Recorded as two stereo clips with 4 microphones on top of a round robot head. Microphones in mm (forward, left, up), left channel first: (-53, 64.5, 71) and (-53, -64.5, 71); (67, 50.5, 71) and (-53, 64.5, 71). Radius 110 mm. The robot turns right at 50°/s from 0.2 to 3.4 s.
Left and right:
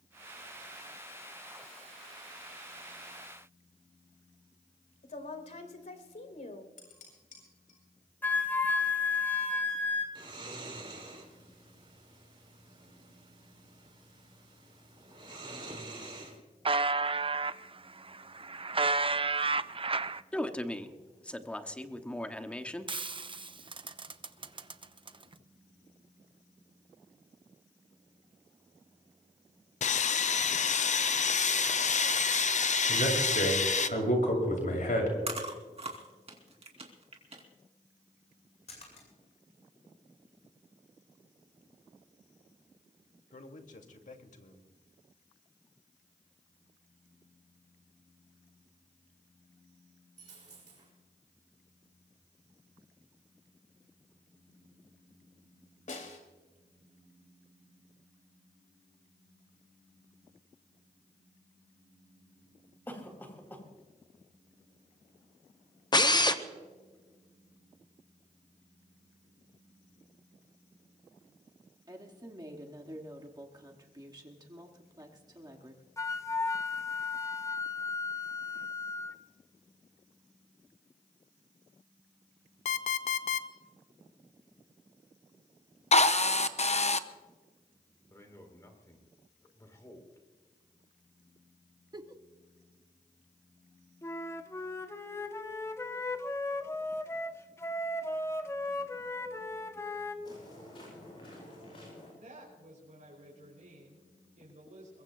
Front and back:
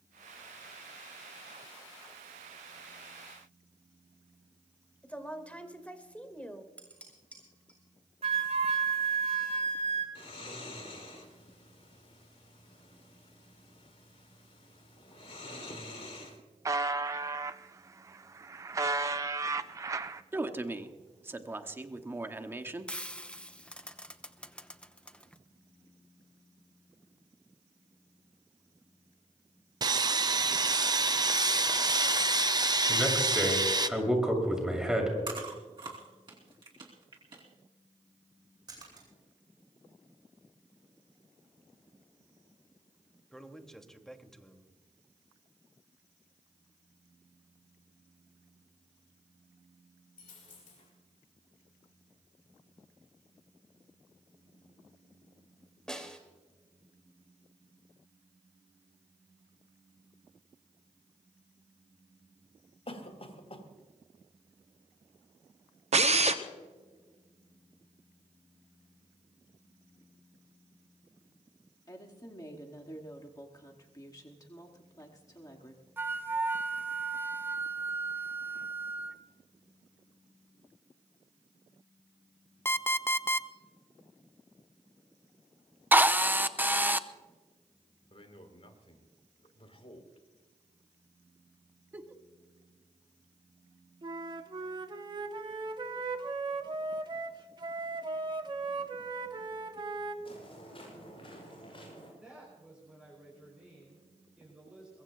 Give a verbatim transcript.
It's a long time since I've seen you. Show it to me, said Blassie with more animation. The next day, I woke up with my head. Colonel Winchester beckoned to him. Edison made another notable contribution to multiplex telegraphy. I know of nothing but hope. That was when I read your name in the list of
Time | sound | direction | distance
5.0 | a woman speaking | 70° left | 3 m
6.8 | dishes clattering | 70° left | 7 m
8.2 | a flute | 160° left | 3 m
10.2 | snoring | 40° right | 3 m
16.6 | a buzzer | 130° right | 0.6 m
20.3 | a woman speaking | 155° left | 1.2 m
22.9 | frying | 85° right | 0.8 m
29.8 | sawing | 115° left | 0.7 m
32.9 | a man speaking | 90° left | 7 m
35.3 | chewing | 130° right | 2.5 m
38.7 | a splash | 120° left | 9 m
43.3 | a man speaking | 80° left | 2 m
50.2 | a dropped coin | 40° right | 5.5 m
55.9 | a snare drum | 75° left | 3.5 m
62.9 | a cough | 15° left | 3 m
65.9 | a drill | 145° left | 0.9 m
71.9 | a woman speaking | 50° right | 1.4 m
76.0 | a flute | 120° left | 0.8 m
82.7 | an alarm clock | 65° left | 0.8 m
85.9 | a drill | 100° left | 0.8 m
88.1 | a man speaking | 20° left | 3 m
91.9 | a giggle | 125° right | 1.2 m
94.0 | a flute | 150° left | 1.4 m
100.2 | footsteps | 30° left | 8.5 m
102.2 | a woman speaking | 105° right | 5 m